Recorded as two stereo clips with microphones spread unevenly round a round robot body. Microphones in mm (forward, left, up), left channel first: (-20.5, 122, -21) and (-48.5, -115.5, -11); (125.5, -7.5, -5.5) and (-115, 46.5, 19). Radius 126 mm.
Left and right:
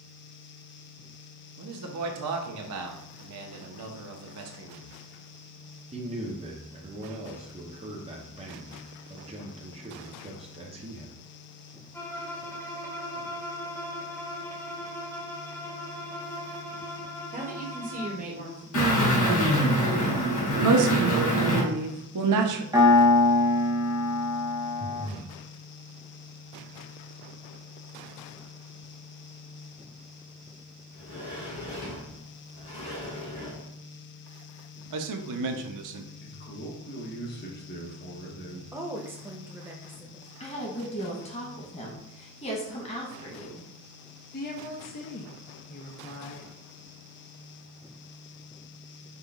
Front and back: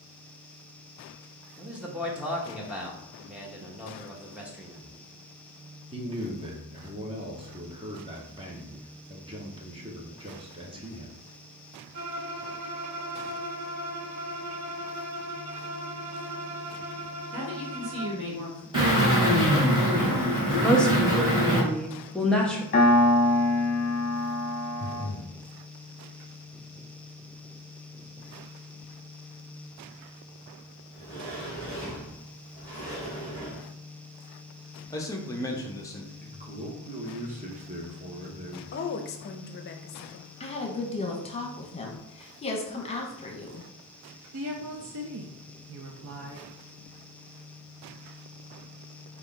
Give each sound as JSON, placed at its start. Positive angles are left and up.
{"t": 1.6, "sound": "a man speaking", "azimuth_deg": -105, "distance_m": 0.9}
{"t": 5.9, "sound": "a man speaking", "azimuth_deg": -135, "distance_m": 0.7}
{"t": 11.9, "sound": "a violin", "azimuth_deg": 165, "distance_m": 1.0}
{"t": 17.3, "sound": "a woman speaking", "azimuth_deg": -150, "distance_m": 1.5}
{"t": 18.7, "sound": "a drill", "azimuth_deg": 95, "distance_m": 2.5}
{"t": 20.6, "sound": "a woman speaking", "azimuth_deg": -100, "distance_m": 0.8}
{"t": 22.7, "sound": "a piano", "azimuth_deg": -25, "distance_m": 0.9}
{"t": 24.8, "sound": "breathing", "azimuth_deg": -55, "distance_m": 0.7}
{"t": 30.9, "sound": "a sliding door", "azimuth_deg": 95, "distance_m": 2.0}
{"t": 34.9, "sound": "a man speaking", "azimuth_deg": -90, "distance_m": 0.7}
{"t": 36.2, "sound": "a man speaking", "azimuth_deg": 110, "distance_m": 1.1}
{"t": 38.7, "sound": "a woman speaking", "azimuth_deg": -15, "distance_m": 0.6}
{"t": 40.4, "sound": "a woman speaking", "azimuth_deg": 35, "distance_m": 1.0}
{"t": 44.3, "sound": "a woman speaking", "azimuth_deg": 135, "distance_m": 0.6}